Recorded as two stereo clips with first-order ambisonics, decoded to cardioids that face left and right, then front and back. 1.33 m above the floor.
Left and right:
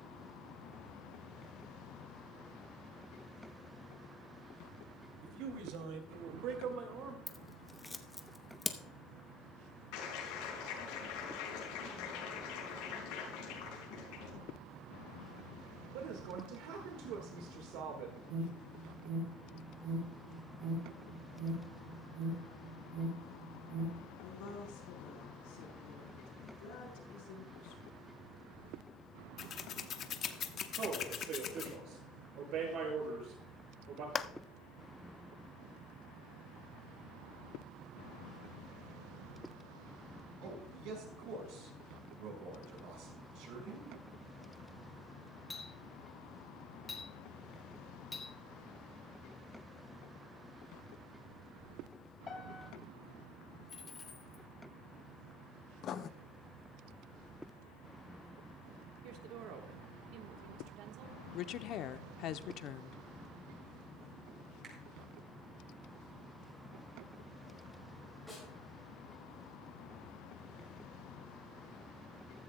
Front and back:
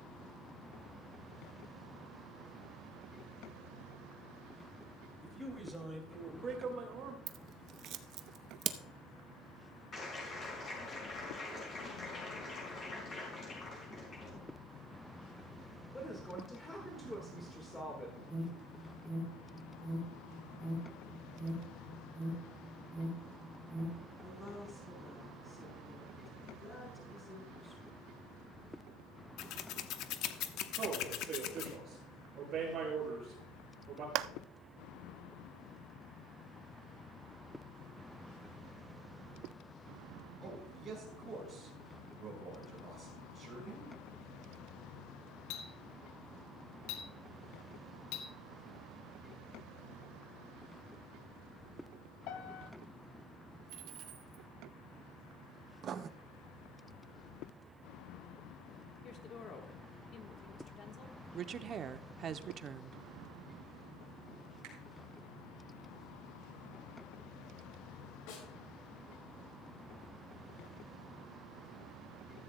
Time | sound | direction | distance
5.2 | a man speaking | 85° right | 3 m
7.3 | scissors | 170° left | 0.7 m
9.9 | a clap | 70° left | 5.5 m
15.9 | a woman speaking | 80° right | 1.6 m
18.3 | an alarm | 95° right | 7 m
24.2 | a woman speaking | 75° left | 6.5 m
29.4 | scissors | 35° left | 1.0 m
30.8 | a man speaking | 125° right | 6 m
34.1 | a clap | 155° left | 0.5 m
40.4 | a man speaking | 115° right | 5.5 m
45.5 | a clink | 10° left | 1.7 m
52.3 | a piano | 25° left | 2 m
53.7 | a dropped coin | 155° left | 1.9 m
55.8 | writing | 135° left | 0.5 m
59.0 | a woman speaking | 60° right | 1.4 m
61.3 | a woman speaking | 130° left | 0.6 m
64.6 | a finger snap | 150° right | 4.5 m
68.3 | a snare drum | straight ahead | 5.5 m